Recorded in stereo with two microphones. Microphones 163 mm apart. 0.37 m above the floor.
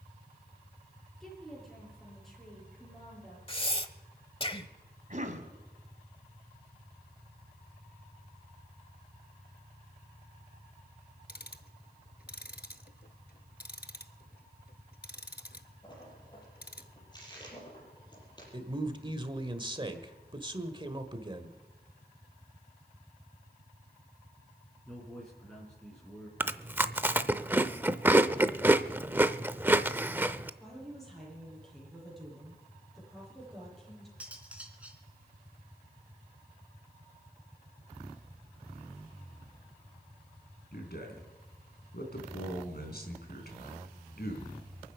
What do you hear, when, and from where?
1.2 s a woman speaking: centre (ahead or behind), 8.5 m
3.5 s breathing: 35° left (ahead or behind), 0.9 m
5.1 s a cough: 50° right (ahead or behind), 2.5 m
11.3 s ticking: 80° left, 1.1 m
15.8 s a splash: 25° left (ahead or behind), 7 m
18.5 s a man speaking: 30° right (ahead or behind), 1.6 m
24.9 s a man speaking: 10° left (ahead or behind), 4.5 m
26.4 s chewing: 10° right (ahead or behind), 0.6 m
30.6 s a woman speaking: centre (ahead or behind), 10 m
34.2 s cutlery clinking: 10° right (ahead or behind), 3 m
40.7 s a man speaking: 75° left (ahead or behind), 4.5 m